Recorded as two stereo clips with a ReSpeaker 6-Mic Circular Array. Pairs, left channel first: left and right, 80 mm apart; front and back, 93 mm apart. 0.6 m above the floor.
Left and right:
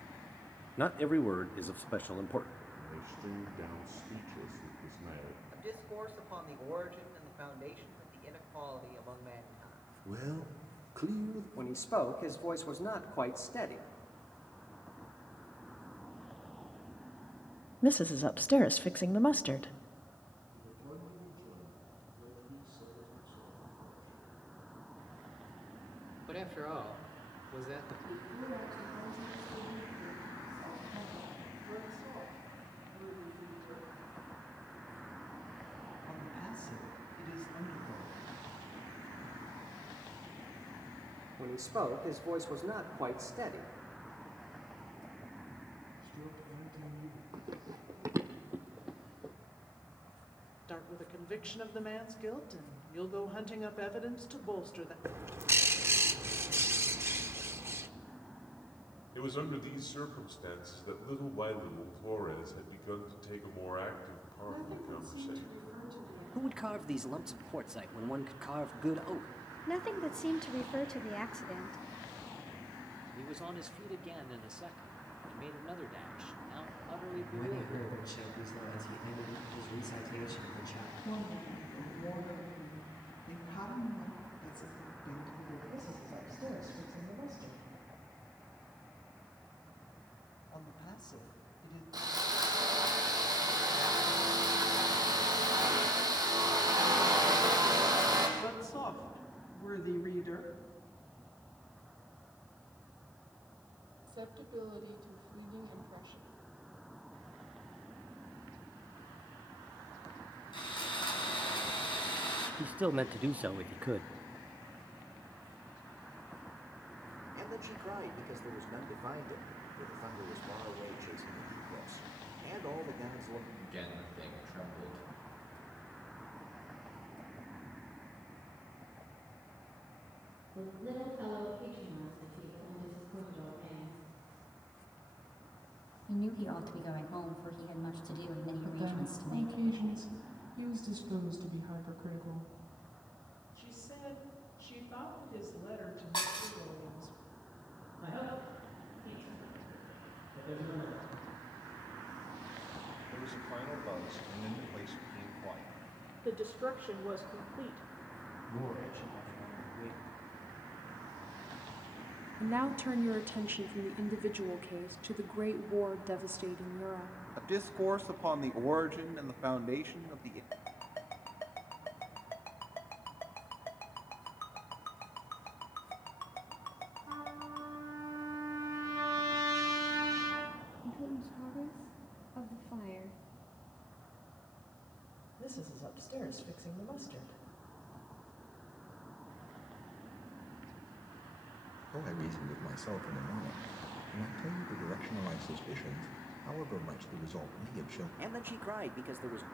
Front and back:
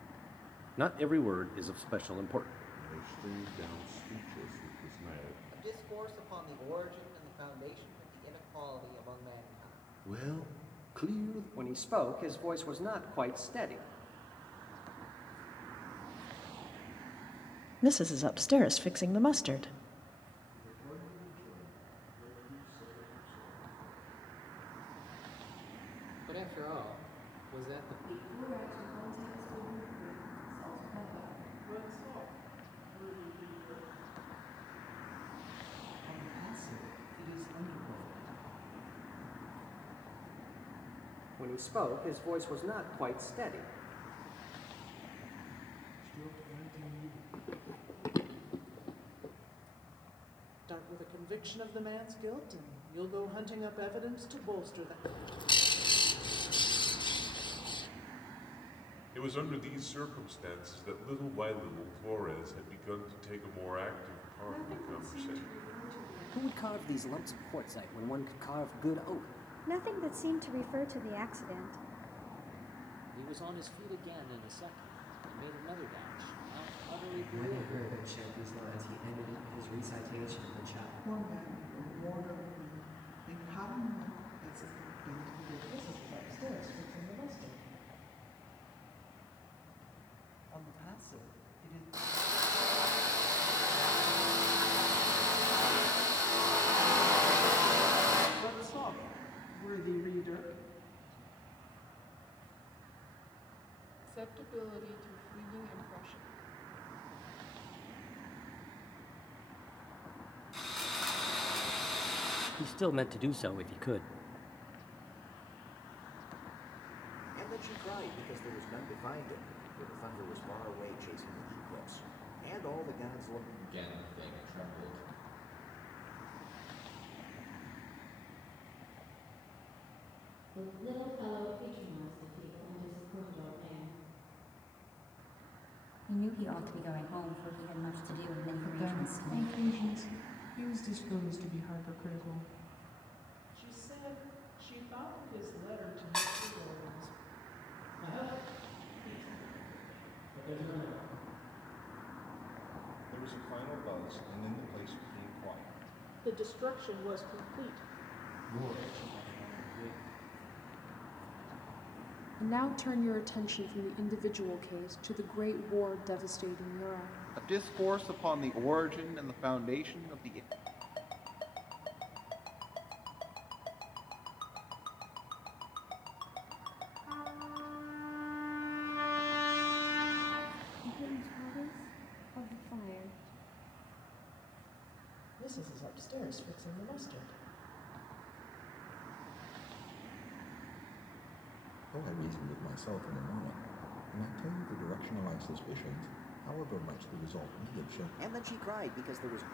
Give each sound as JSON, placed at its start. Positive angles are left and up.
{"t": 0.8, "sound": "a man speaking", "azimuth_deg": 125, "distance_m": 0.6}
{"t": 2.8, "sound": "a man speaking", "azimuth_deg": -125, "distance_m": 1.8}
{"t": 5.5, "sound": "a man speaking", "azimuth_deg": -155, "distance_m": 2.0}
{"t": 10.1, "sound": "a man speaking", "azimuth_deg": -110, "distance_m": 1.6}
{"t": 11.6, "sound": "a man speaking", "azimuth_deg": 110, "distance_m": 1.5}
{"t": 17.8, "sound": "a woman speaking", "azimuth_deg": 110, "distance_m": 0.6}
{"t": 20.5, "sound": "a man speaking", "azimuth_deg": -110, "distance_m": 7.0}
{"t": 26.3, "sound": "a man speaking", "azimuth_deg": -170, "distance_m": 2.0}
{"t": 28.1, "sound": "a woman speaking", "azimuth_deg": -115, "distance_m": 5.5}
{"t": 31.6, "sound": "a woman speaking", "azimuth_deg": -125, "distance_m": 8.0}
{"t": 36.1, "sound": "a man speaking", "azimuth_deg": 165, "distance_m": 4.5}
{"t": 41.4, "sound": "a man speaking", "azimuth_deg": -120, "distance_m": 1.5}
{"t": 45.9, "sound": "a man speaking", "azimuth_deg": -95, "distance_m": 4.5}
{"t": 47.3, "sound": "running footsteps", "azimuth_deg": -75, "distance_m": 1.4}
{"t": 50.7, "sound": "a woman speaking", "azimuth_deg": 165, "distance_m": 1.6}
{"t": 55.0, "sound": "a bird", "azimuth_deg": -30, "distance_m": 0.6}
{"t": 59.1, "sound": "a man speaking", "azimuth_deg": 100, "distance_m": 3.0}
{"t": 64.5, "sound": "a woman speaking", "azimuth_deg": -80, "distance_m": 4.5}
{"t": 66.3, "sound": "a man speaking", "azimuth_deg": -10, "distance_m": 1.0}
{"t": 69.7, "sound": "a woman speaking", "azimuth_deg": 165, "distance_m": 0.8}
{"t": 73.1, "sound": "a man speaking", "azimuth_deg": -165, "distance_m": 1.1}
{"t": 77.2, "sound": "a man speaking", "azimuth_deg": 125, "distance_m": 7.0}
{"t": 81.0, "sound": "a woman speaking", "azimuth_deg": 105, "distance_m": 6.5}
{"t": 85.7, "sound": "a woman speaking", "azimuth_deg": -125, "distance_m": 3.5}
{"t": 90.5, "sound": "a man speaking", "azimuth_deg": 70, "distance_m": 2.5}
{"t": 91.9, "sound": "sawing", "azimuth_deg": -125, "distance_m": 3.5}
{"t": 98.4, "sound": "a woman speaking", "azimuth_deg": 50, "distance_m": 3.5}
{"t": 104.1, "sound": "a woman speaking", "azimuth_deg": -95, "distance_m": 2.5}
{"t": 110.5, "sound": "sawing", "azimuth_deg": 90, "distance_m": 5.0}
{"t": 112.6, "sound": "a man speaking", "azimuth_deg": -70, "distance_m": 0.5}
{"t": 117.3, "sound": "a man speaking", "azimuth_deg": -50, "distance_m": 2.0}
{"t": 123.6, "sound": "a man speaking", "azimuth_deg": -175, "distance_m": 7.0}
{"t": 130.6, "sound": "a woman speaking", "azimuth_deg": -155, "distance_m": 8.5}
{"t": 136.1, "sound": "a woman speaking", "azimuth_deg": 65, "distance_m": 3.5}
{"t": 138.6, "sound": "a woman speaking", "azimuth_deg": -85, "distance_m": 4.0}
{"t": 143.6, "sound": "a woman speaking", "azimuth_deg": 140, "distance_m": 9.0}
{"t": 146.1, "sound": "dishes clattering", "azimuth_deg": 85, "distance_m": 2.5}
{"t": 148.0, "sound": "a woman speaking", "azimuth_deg": -145, "distance_m": 7.5}
{"t": 153.1, "sound": "a man speaking", "azimuth_deg": 5, "distance_m": 2.5}
{"t": 156.2, "sound": "a woman speaking", "azimuth_deg": -150, "distance_m": 1.3}
{"t": 158.5, "sound": "a man speaking", "azimuth_deg": 150, "distance_m": 4.5}
{"t": 162.4, "sound": "a woman speaking", "azimuth_deg": -35, "distance_m": 1.0}
{"t": 167.4, "sound": "a man speaking", "azimuth_deg": -115, "distance_m": 0.8}
{"t": 170.5, "sound": "a ringtone", "azimuth_deg": 35, "distance_m": 1.3}
{"t": 177.1, "sound": "a trumpet", "azimuth_deg": -125, "distance_m": 7.0}
{"t": 180.8, "sound": "a woman speaking", "azimuth_deg": 30, "distance_m": 1.2}
{"t": 185.4, "sound": "a woman speaking", "azimuth_deg": 30, "distance_m": 2.5}
{"t": 191.9, "sound": "a man speaking", "azimuth_deg": 5, "distance_m": 2.0}
{"t": 198.2, "sound": "a man speaking", "azimuth_deg": -140, "distance_m": 0.8}